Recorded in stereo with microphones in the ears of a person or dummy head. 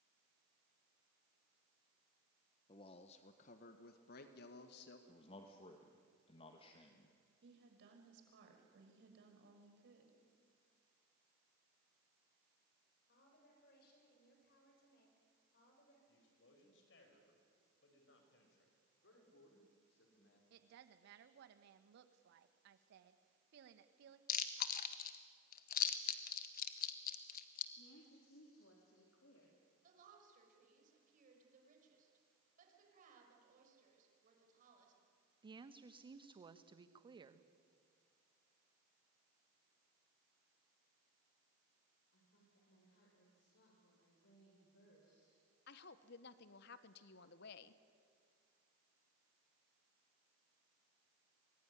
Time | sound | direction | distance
2.7 | a man speaking | 25° left (ahead or behind) | 1.1 m
5.1 | a man speaking | 35° left (ahead or behind) | 1.7 m
7.4 | a woman speaking | 70° right (ahead or behind) | 5.5 m
13.1 | a woman speaking | 60° left (ahead or behind) | 7.5 m
16.1 | a man speaking | 75° left (ahead or behind) | 6 m
19.0 | a man speaking | 75° left (ahead or behind) | 5 m
20.5 | a woman speaking | 65° right (ahead or behind) | 1.2 m
24.3 | chewing | 50° left (ahead or behind) | 1.0 m
27.8 | a woman speaking | 85° left | 4 m
29.8 | a woman speaking | 50° right (ahead or behind) | 6.5 m
35.4 | a woman speaking | 25° right (ahead or behind) | 1.3 m
42.1 | a woman speaking | 70° left (ahead or behind) | 6.5 m
45.7 | a woman speaking | 60° left (ahead or behind) | 1.2 m